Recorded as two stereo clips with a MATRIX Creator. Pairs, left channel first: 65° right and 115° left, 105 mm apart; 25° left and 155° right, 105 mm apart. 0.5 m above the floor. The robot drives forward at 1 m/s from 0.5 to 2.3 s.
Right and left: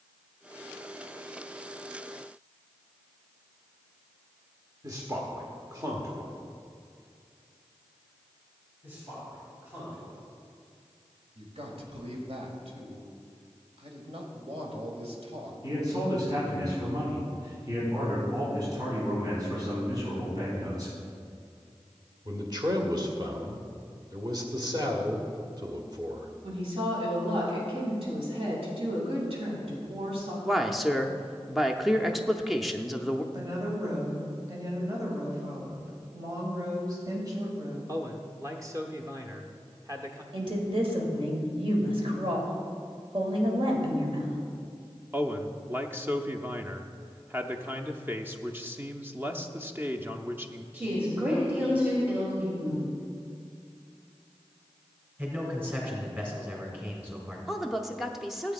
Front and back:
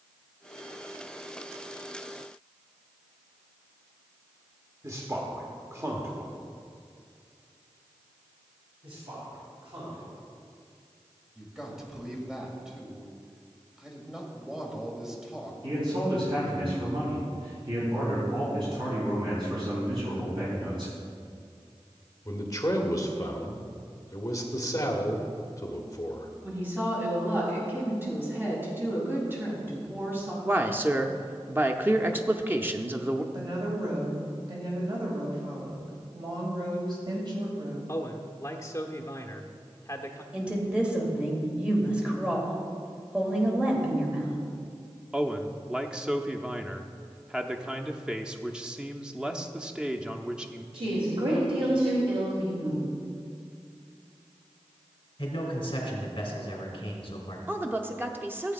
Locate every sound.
4.8 s a man speaking: 155° left, 1.2 m
8.8 s a man speaking: 175° right, 4 m
11.3 s a man speaking: 120° left, 1.8 m
15.6 s a man speaking: 165° left, 4 m
22.2 s a man speaking: 75° left, 1.4 m
26.4 s a woman speaking: 135° left, 4.5 m
30.4 s a man speaking: 160° right, 0.7 m
33.3 s a woman speaking: 160° left, 2.5 m
37.9 s a man speaking: 70° left, 1.1 m
40.3 s a woman speaking: 125° left, 2 m
45.1 s a man speaking: 135° left, 0.7 m
50.7 s a woman speaking: 175° right, 1.9 m
55.2 s a man speaking: 45° left, 3 m
57.5 s a woman speaking: 160° right, 0.8 m